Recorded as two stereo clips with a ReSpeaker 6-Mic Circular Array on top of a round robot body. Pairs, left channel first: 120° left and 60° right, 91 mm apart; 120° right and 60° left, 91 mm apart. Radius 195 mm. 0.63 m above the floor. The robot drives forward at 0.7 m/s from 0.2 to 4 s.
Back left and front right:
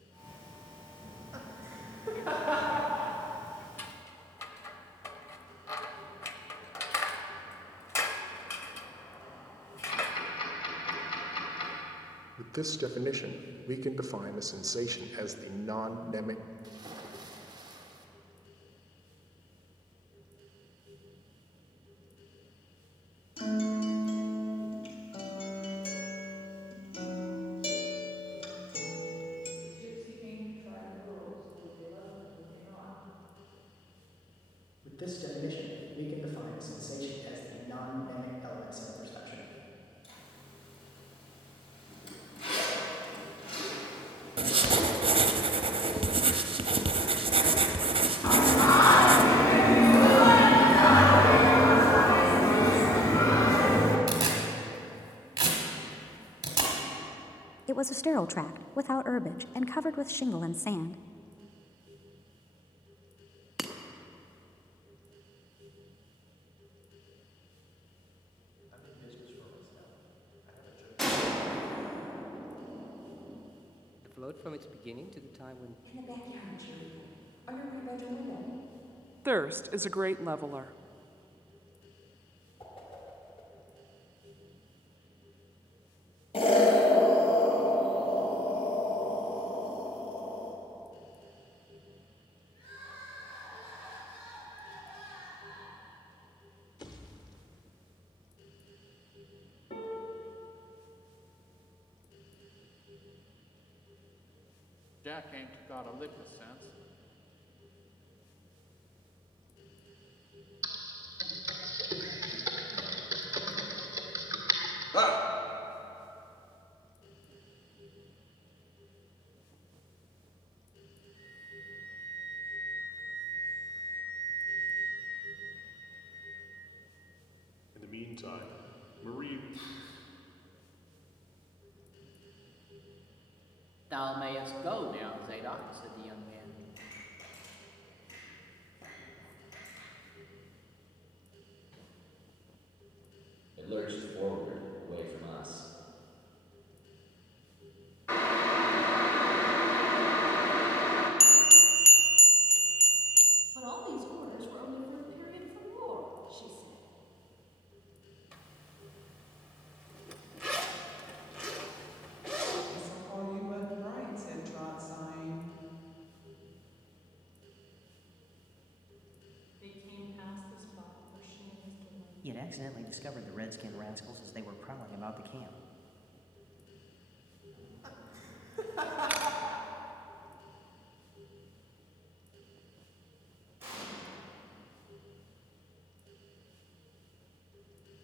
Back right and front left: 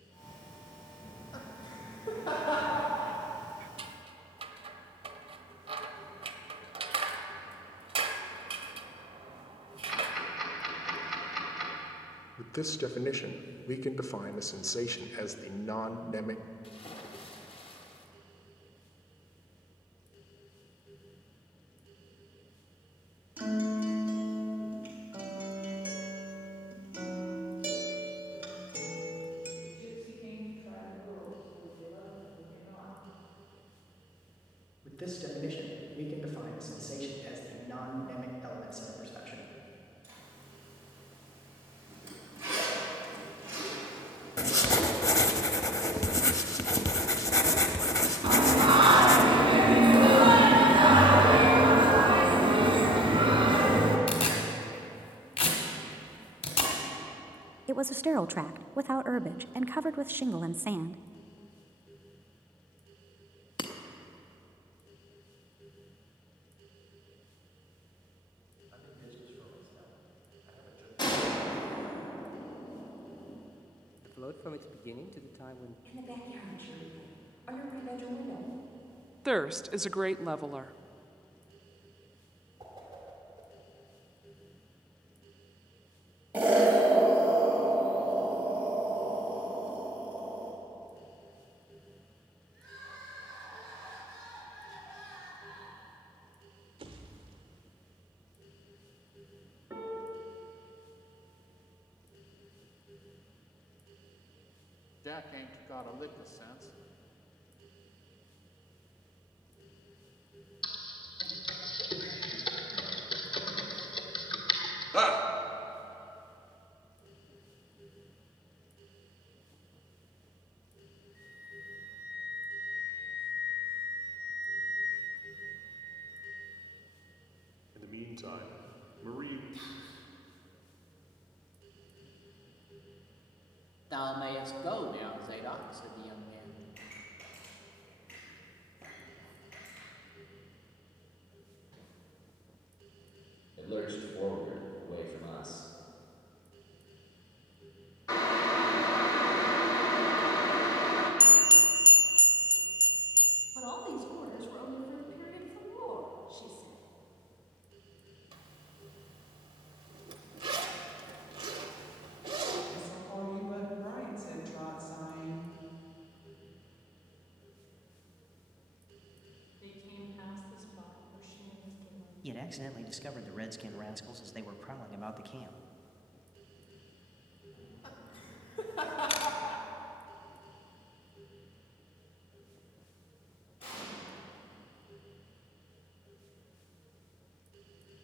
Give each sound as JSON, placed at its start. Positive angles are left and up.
{"t": 1.0, "sound": "laughter", "azimuth_deg": -95, "distance_m": 1.7}
{"t": 3.8, "sound": "scissors", "azimuth_deg": 50, "distance_m": 0.9}
{"t": 9.9, "sound": "ticking", "azimuth_deg": 150, "distance_m": 2.5}
{"t": 12.4, "sound": "a man speaking", "azimuth_deg": -85, "distance_m": 0.9}
{"t": 16.6, "sound": "a splash", "azimuth_deg": -105, "distance_m": 1.0}
{"t": 23.4, "sound": "a guitar", "azimuth_deg": 130, "distance_m": 1.9}
{"t": 29.6, "sound": "a woman speaking", "azimuth_deg": -140, "distance_m": 3.5}
{"t": 34.8, "sound": "a man speaking", "azimuth_deg": 155, "distance_m": 2.0}
{"t": 40.0, "sound": "a zipper", "azimuth_deg": 125, "distance_m": 5.0}
{"t": 44.4, "sound": "writing", "azimuth_deg": -65, "distance_m": 0.8}
{"t": 48.2, "sound": "singing", "azimuth_deg": 75, "distance_m": 2.0}
{"t": 54.1, "sound": "tearing paper", "azimuth_deg": -110, "distance_m": 1.4}
{"t": 57.7, "sound": "a woman speaking", "azimuth_deg": 100, "distance_m": 0.5}
{"t": 63.6, "sound": "breaking glass", "azimuth_deg": -150, "distance_m": 0.9}
{"t": 68.7, "sound": "a man speaking", "azimuth_deg": 130, "distance_m": 3.5}
{"t": 71.0, "sound": "a gunshot", "azimuth_deg": -155, "distance_m": 1.9}
{"t": 74.0, "sound": "a man speaking", "azimuth_deg": -140, "distance_m": 0.8}
{"t": 75.8, "sound": "a woman speaking", "azimuth_deg": 170, "distance_m": 3.5}
{"t": 79.2, "sound": "a woman speaking", "azimuth_deg": -20, "distance_m": 0.5}
{"t": 82.6, "sound": "a whoosh", "azimuth_deg": 110, "distance_m": 2.5}
{"t": 86.3, "sound": "an explosion", "azimuth_deg": 130, "distance_m": 2.0}
{"t": 92.5, "sound": "crying", "azimuth_deg": 155, "distance_m": 6.0}
{"t": 96.8, "sound": "a pop", "azimuth_deg": 75, "distance_m": 0.8}
{"t": 99.7, "sound": "a piano", "azimuth_deg": 130, "distance_m": 1.9}
{"t": 105.0, "sound": "a man speaking", "azimuth_deg": -170, "distance_m": 1.1}
{"t": 110.6, "sound": "typing on a keyboard", "azimuth_deg": -115, "distance_m": 1.6}
{"t": 114.9, "sound": "a shout", "azimuth_deg": 155, "distance_m": 1.6}
{"t": 121.2, "sound": "a flute", "azimuth_deg": 155, "distance_m": 5.0}
{"t": 127.8, "sound": "a man speaking", "azimuth_deg": 100, "distance_m": 1.4}
{"t": 129.5, "sound": "whispering", "azimuth_deg": 155, "distance_m": 3.0}
{"t": 133.9, "sound": "a man speaking", "azimuth_deg": -130, "distance_m": 1.6}
{"t": 136.7, "sound": "a pop", "azimuth_deg": 160, "distance_m": 4.5}
{"t": 141.7, "sound": "a whoosh", "azimuth_deg": 110, "distance_m": 3.0}
{"t": 143.6, "sound": "a man speaking", "azimuth_deg": -90, "distance_m": 3.5}
{"t": 148.1, "sound": "boiling", "azimuth_deg": -175, "distance_m": 0.9}
{"t": 151.2, "sound": "a bell", "azimuth_deg": -145, "distance_m": 0.9}
{"t": 153.6, "sound": "a woman speaking", "azimuth_deg": -95, "distance_m": 2.5}
{"t": 158.3, "sound": "a zipper", "azimuth_deg": 35, "distance_m": 0.5}
{"t": 162.7, "sound": "a woman speaking", "azimuth_deg": -155, "distance_m": 4.0}
{"t": 169.6, "sound": "a woman speaking", "azimuth_deg": -170, "distance_m": 3.0}
{"t": 172.2, "sound": "a man speaking", "azimuth_deg": -30, "distance_m": 1.2}
{"t": 177.5, "sound": "laughter", "azimuth_deg": -115, "distance_m": 2.0}
{"t": 179.1, "sound": "a camera shutter", "azimuth_deg": -135, "distance_m": 0.5}
{"t": 183.6, "sound": "an explosion", "azimuth_deg": -125, "distance_m": 4.5}